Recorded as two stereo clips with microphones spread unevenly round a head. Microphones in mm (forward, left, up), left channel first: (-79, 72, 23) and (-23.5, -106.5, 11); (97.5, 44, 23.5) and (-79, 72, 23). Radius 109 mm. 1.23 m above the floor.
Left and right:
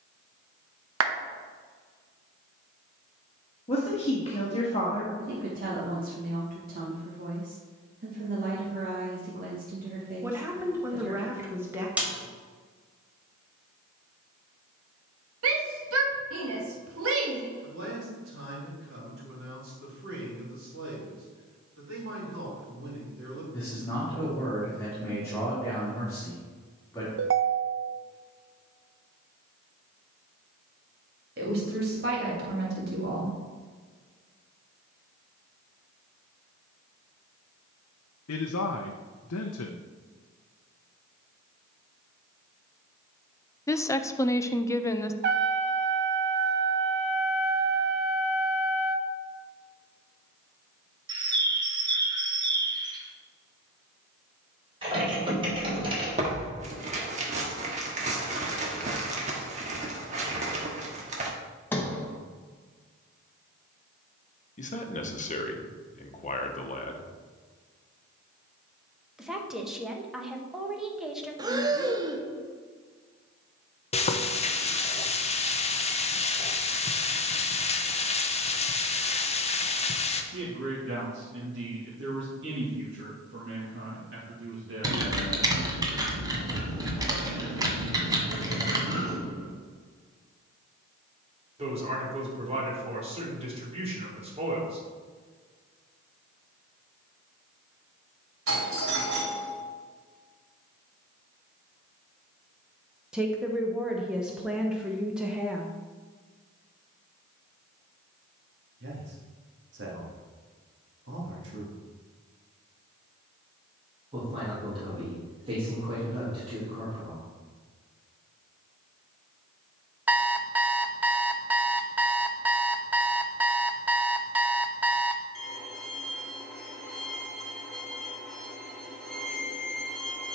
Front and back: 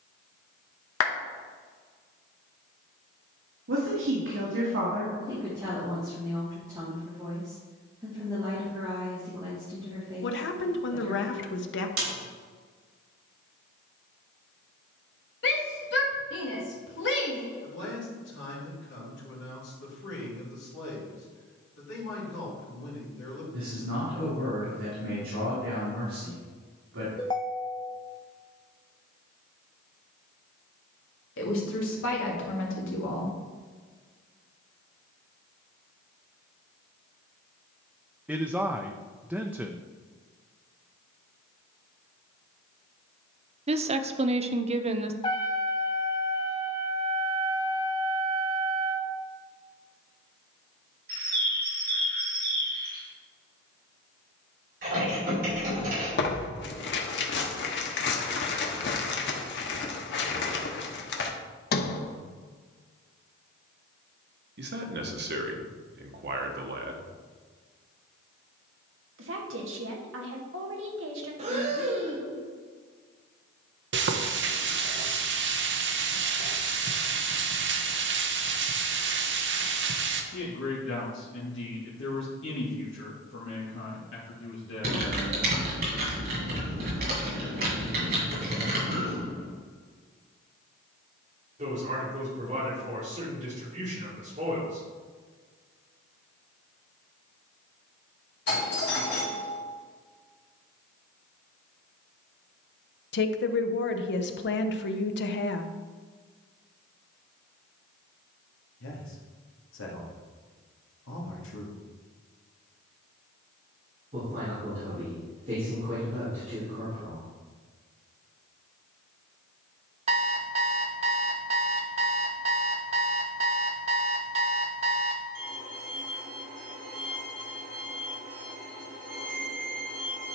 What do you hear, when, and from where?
1.0 s a clap: 45° right, 0.8 m
3.7 s a woman speaking: 165° left, 1.6 m
5.2 s a woman speaking: 115° right, 1.6 m
10.2 s a woman speaking: 10° left, 1.0 m
12.0 s a snare drum: 155° right, 3 m
15.4 s a shout: 50° right, 1.6 m
17.6 s a man speaking: 45° right, 3.5 m
23.5 s a man speaking: 175° right, 3 m
27.2 s a ringtone: 80° right, 0.7 m
31.4 s a woman speaking: 25° right, 2 m
38.3 s a man speaking: 90° left, 0.6 m
43.7 s a woman speaking: 175° left, 0.6 m
45.2 s a trumpet: 75° right, 0.8 m
51.1 s a bird: 140° right, 1.7 m
54.8 s typing on a keyboard: 135° right, 3.5 m
56.2 s tearing paper: 15° right, 1.0 m
61.7 s a sliding door: 25° left, 0.9 m
64.6 s a man speaking: 155° left, 1.4 m
69.2 s a woman speaking: 160° right, 1.3 m
71.4 s breathing: 135° right, 0.9 m
73.9 s frying: 165° left, 0.8 m
80.3 s a man speaking: 35° right, 1.9 m
84.8 s typing on a keyboard: 145° right, 2.0 m
91.6 s a man speaking: 130° right, 3.5 m
98.5 s a doorbell: 50° right, 3 m
103.1 s a woman speaking: 15° left, 0.8 m
108.8 s a man speaking: 30° right, 1.9 m
114.1 s a man speaking: 135° right, 2.5 m
120.1 s an alarm clock: 155° right, 0.5 m
125.3 s a violin: 165° right, 2.5 m